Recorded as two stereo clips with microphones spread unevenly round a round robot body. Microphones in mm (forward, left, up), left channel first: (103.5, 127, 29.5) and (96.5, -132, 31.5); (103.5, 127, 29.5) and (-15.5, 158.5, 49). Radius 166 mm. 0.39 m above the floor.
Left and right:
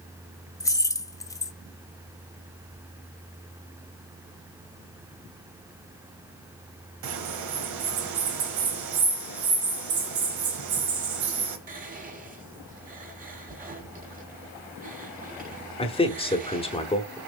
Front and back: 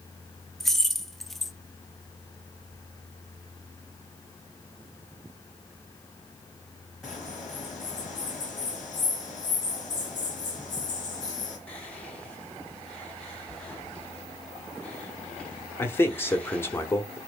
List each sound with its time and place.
0.6 s keys jangling: 40° left, 0.6 m
7.0 s a bird: 105° right, 1.1 m
11.7 s whispering: 70° right, 1.6 m
15.8 s a man speaking: 35° left, 1.1 m